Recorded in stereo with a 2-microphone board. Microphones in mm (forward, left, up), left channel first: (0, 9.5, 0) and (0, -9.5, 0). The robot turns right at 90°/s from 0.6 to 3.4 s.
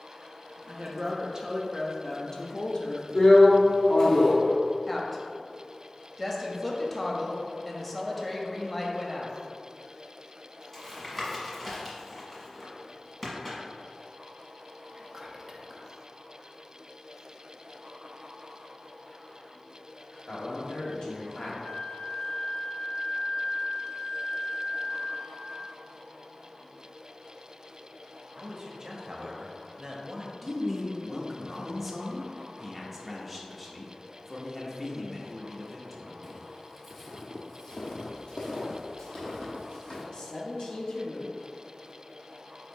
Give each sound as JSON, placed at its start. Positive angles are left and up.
{"t": 0.7, "sound": "a woman speaking", "azimuth_deg": -110, "distance_m": 0.7}
{"t": 3.1, "sound": "a drill", "side_deg": 55, "distance_m": 1.0}
{"t": 4.9, "sound": "a woman speaking", "side_deg": 10, "distance_m": 0.7}
{"t": 10.7, "sound": "tapping", "side_deg": 10, "distance_m": 1.2}
{"t": 14.9, "sound": "whispering", "side_deg": -30, "distance_m": 0.7}
{"t": 20.3, "sound": "a man speaking", "side_deg": 50, "distance_m": 1.2}
{"t": 21.6, "sound": "a flute", "side_deg": 50, "distance_m": 0.9}
{"t": 28.4, "sound": "a man speaking", "side_deg": -30, "distance_m": 0.7}
{"t": 30.4, "sound": "a man speaking", "side_deg": 5, "distance_m": 0.6}
{"t": 36.2, "sound": "footsteps", "side_deg": -20, "distance_m": 0.9}
{"t": 40.1, "sound": "a man speaking", "side_deg": 50, "distance_m": 0.9}